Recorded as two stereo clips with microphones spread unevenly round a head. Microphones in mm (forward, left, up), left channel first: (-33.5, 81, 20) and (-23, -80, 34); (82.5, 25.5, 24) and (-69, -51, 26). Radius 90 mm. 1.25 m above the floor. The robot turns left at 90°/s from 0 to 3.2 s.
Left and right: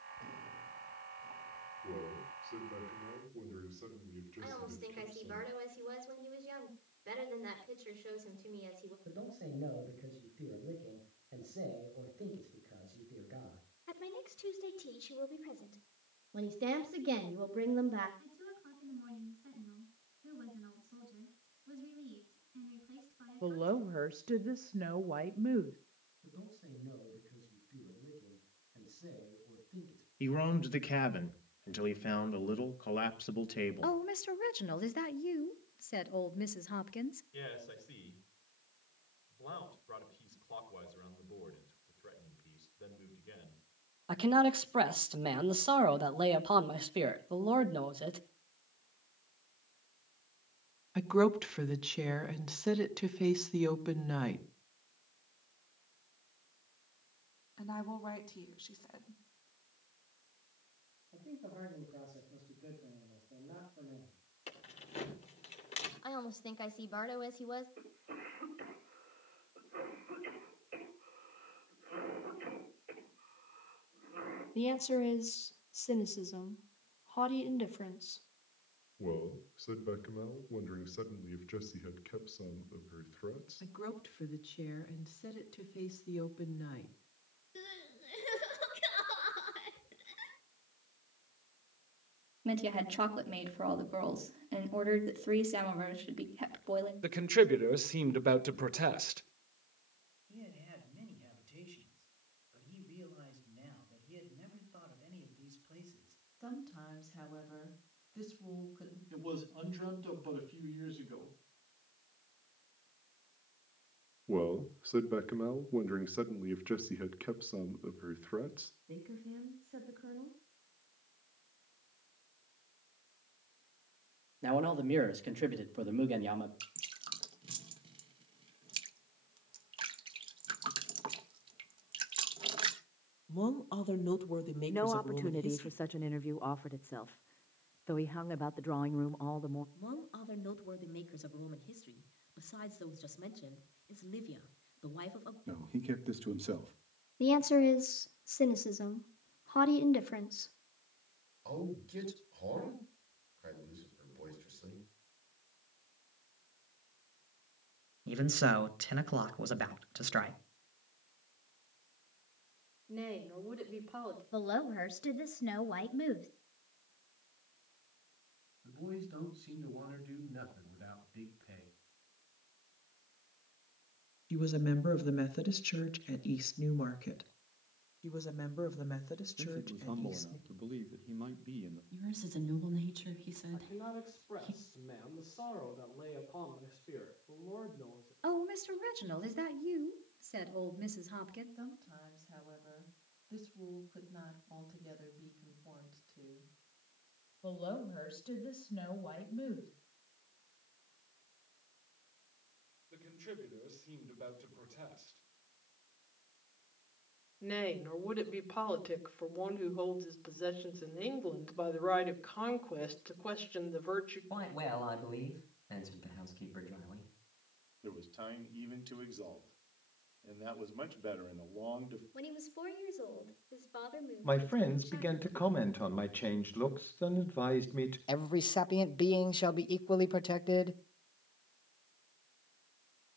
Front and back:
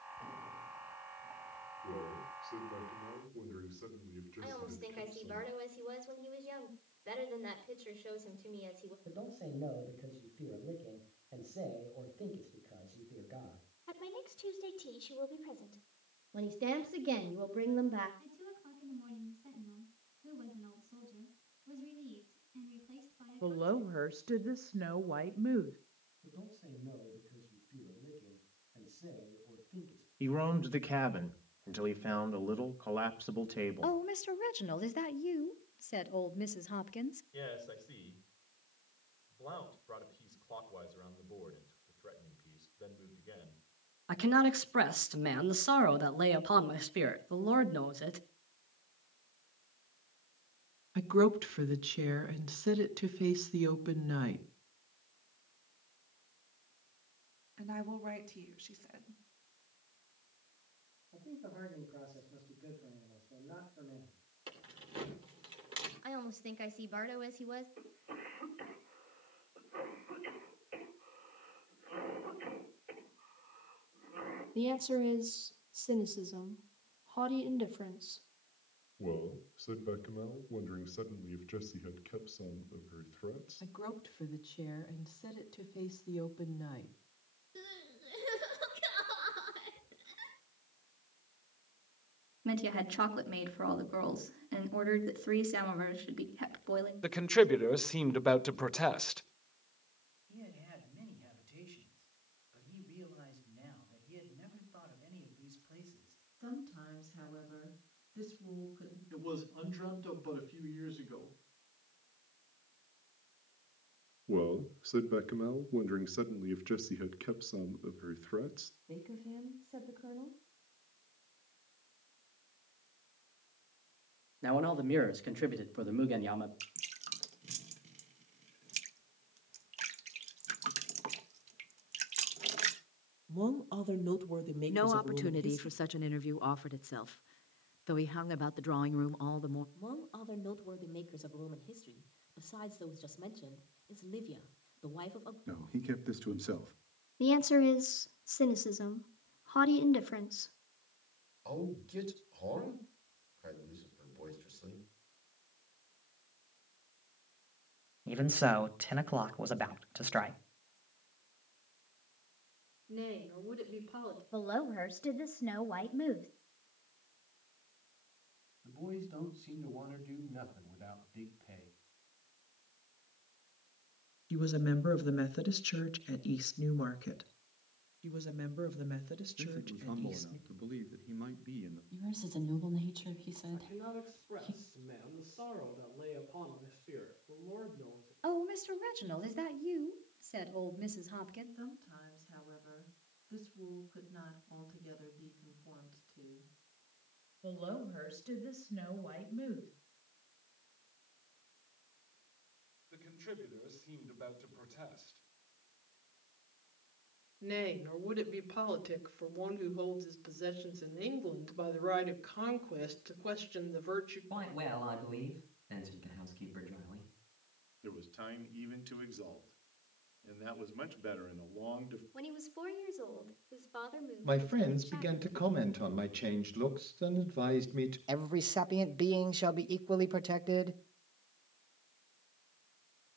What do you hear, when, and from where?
1.8 s a man speaking: 10° right, 5 m; by 5.4 s 130° right, 5 m
4.4 s a woman speaking: 115° right, 4.5 m
9.1 s a man speaking: 105° right, 4.5 m
13.9 s a woman speaking: 90° left, 3 m
16.3 s a woman speaking: 115° right, 1.5 m
18.2 s a woman speaking: 100° right, 9 m
23.4 s a woman speaking: 125° right, 0.7 m
26.2 s a man speaking: 105° right, 7.5 m
30.2 s a man speaking: 130° left, 1.4 m
33.8 s a woman speaking: 70° left, 0.7 m
37.3 s a man speaking: 95° left, 3.5 m
44.1 s a man speaking: 145° right, 1.4 m
51.0 s a woman speaking: 175° right, 1.5 m
57.6 s a woman speaking: 155° left, 1.9 m
61.1 s a man speaking: 130° right, 7.5 m
64.5 s keys jangling: 145° left, 3 m
66.0 s a woman speaking: 160° left, 1.7 m
67.8 s a cough: 120° right, 6.5 m
74.5 s a woman speaking: 145° left, 1.6 m
79.0 s a man speaking: 80° left, 2.5 m
83.6 s a woman speaking: 95° left, 2 m
87.5 s crying: 140° left, 3 m
92.5 s a woman speaking: 140° right, 2.5 m
97.0 s a man speaking: 60° right, 0.9 m
100.3 s a man speaking: 130° right, 6 m
106.4 s a woman speaking: 175° right, 8.5 m
109.1 s a man speaking: 140° right, 9.5 m
114.3 s a man speaking: 165° right, 1.4 m
118.9 s a woman speaking: 90° right, 2.5 m
124.4 s a man speaking: 135° right, 2 m
126.6 s dripping: 125° right, 0.6 m
133.3 s a woman speaking: 150° left, 1.6 m
134.7 s a woman speaking: 15° left, 0.5 m
139.8 s a woman speaking: 90° left, 1.7 m
145.5 s a man speaking: 140° right, 1.7 m
147.2 s a woman speaking: 55° left, 0.6 m
151.4 s a man speaking: 115° right, 6.5 m
158.1 s a man speaking: 75° right, 1.3 m
162.9 s a woman speaking: 170° right, 3 m
164.3 s a woman speaking: 105° left, 1.2 m
168.6 s a man speaking: 105° right, 7 m
174.3 s a woman speaking: 55° left, 1.6 m
178.0 s a woman speaking: 165° left, 1.6 m
179.4 s a man speaking: 140° right, 1.4 m
181.9 s a woman speaking: 90° right, 2.5 m
183.5 s a man speaking: 160° left, 3.5 m
188.2 s a woman speaking: 115° right, 2 m
191.6 s a woman speaking: 150° right, 7.5 m
197.4 s a woman speaking: 150° left, 6 m
202.9 s a man speaking: 130° right, 5 m
207.4 s a woman speaking: 175° left, 3 m
214.3 s a man speaking: 165° left, 7.5 m
217.8 s a man speaking: 150° right, 2.5 m
222.1 s a woman speaking: 115° left, 3.5 m
224.2 s a man speaking: 170° left, 1.6 m
228.1 s a man speaking: 145° left, 0.8 m